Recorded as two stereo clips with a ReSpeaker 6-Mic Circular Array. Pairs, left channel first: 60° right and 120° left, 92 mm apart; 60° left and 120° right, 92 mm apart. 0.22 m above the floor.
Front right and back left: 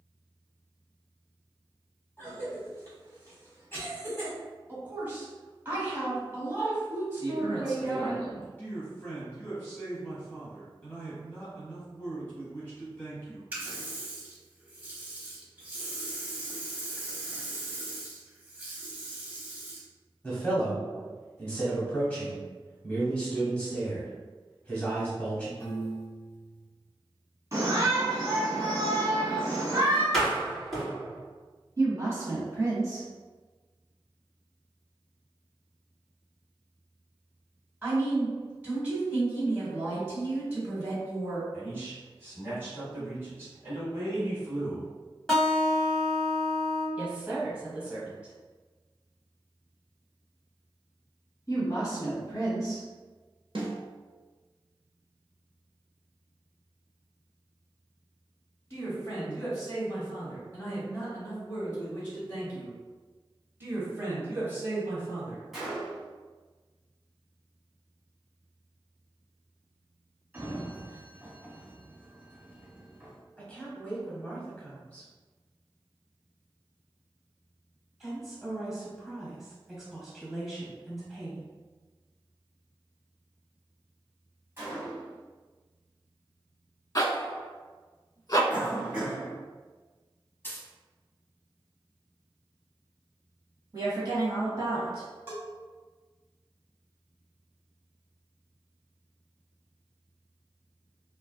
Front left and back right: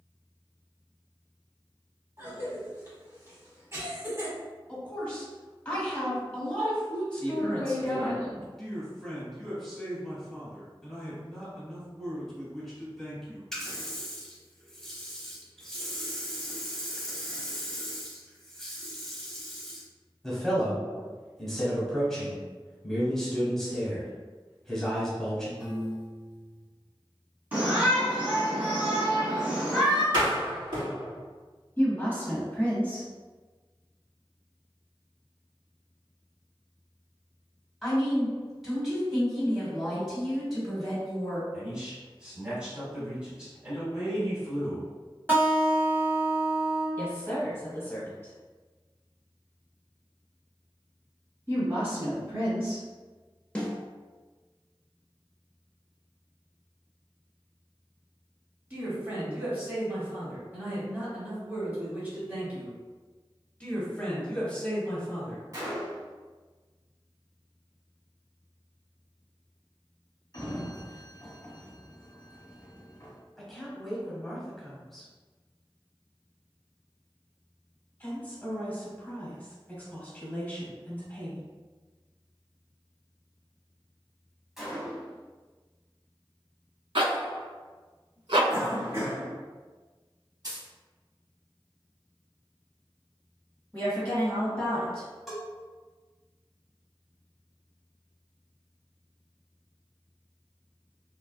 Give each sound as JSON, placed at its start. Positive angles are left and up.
{"t": 2.2, "sound": "a cough", "azimuth_deg": -100, "distance_m": 1.3}
{"t": 4.7, "sound": "a woman speaking", "azimuth_deg": 115, "distance_m": 1.0}
{"t": 7.2, "sound": "a man speaking", "azimuth_deg": 115, "distance_m": 1.3}
{"t": 8.6, "sound": "a man speaking", "azimuth_deg": -25, "distance_m": 1.4}
{"t": 13.5, "sound": "a running tap", "azimuth_deg": 135, "distance_m": 0.7}
{"t": 20.2, "sound": "a man speaking", "azimuth_deg": -15, "distance_m": 0.9}
{"t": 25.6, "sound": "a piano", "azimuth_deg": -75, "distance_m": 1.5}
{"t": 27.5, "sound": "a shout", "azimuth_deg": 170, "distance_m": 1.7}
{"t": 30.1, "sound": "a door slam", "azimuth_deg": -150, "distance_m": 1.9}
{"t": 31.8, "sound": "a woman speaking", "azimuth_deg": 115, "distance_m": 1.4}
{"t": 37.8, "sound": "a woman speaking", "azimuth_deg": 150, "distance_m": 1.4}
{"t": 41.5, "sound": "a man speaking", "azimuth_deg": 170, "distance_m": 1.8}
{"t": 45.3, "sound": "a guitar", "azimuth_deg": -135, "distance_m": 1.7}
{"t": 47.0, "sound": "a woman speaking", "azimuth_deg": 70, "distance_m": 1.1}
{"t": 51.5, "sound": "a woman speaking", "azimuth_deg": -85, "distance_m": 1.3}
{"t": 53.5, "sound": "a snare drum", "azimuth_deg": 135, "distance_m": 1.0}
{"t": 58.7, "sound": "a man speaking", "azimuth_deg": -90, "distance_m": 1.3}
{"t": 63.6, "sound": "a man speaking", "azimuth_deg": 120, "distance_m": 1.2}
{"t": 65.5, "sound": "a gunshot", "azimuth_deg": -155, "distance_m": 1.1}
{"t": 70.3, "sound": "a sliding door", "azimuth_deg": 55, "distance_m": 0.7}
{"t": 73.4, "sound": "a woman speaking", "azimuth_deg": -20, "distance_m": 0.9}
{"t": 78.0, "sound": "a woman speaking", "azimuth_deg": 40, "distance_m": 1.0}
{"t": 84.6, "sound": "a gunshot", "azimuth_deg": 155, "distance_m": 1.6}
{"t": 87.0, "sound": "a zipper", "azimuth_deg": -105, "distance_m": 0.6}
{"t": 88.5, "sound": "a cough", "azimuth_deg": -170, "distance_m": 1.9}
{"t": 90.4, "sound": "a dropped coin", "azimuth_deg": -115, "distance_m": 0.6}
{"t": 93.7, "sound": "a woman speaking", "azimuth_deg": 130, "distance_m": 1.3}
{"t": 95.3, "sound": "a bell", "azimuth_deg": 155, "distance_m": 1.7}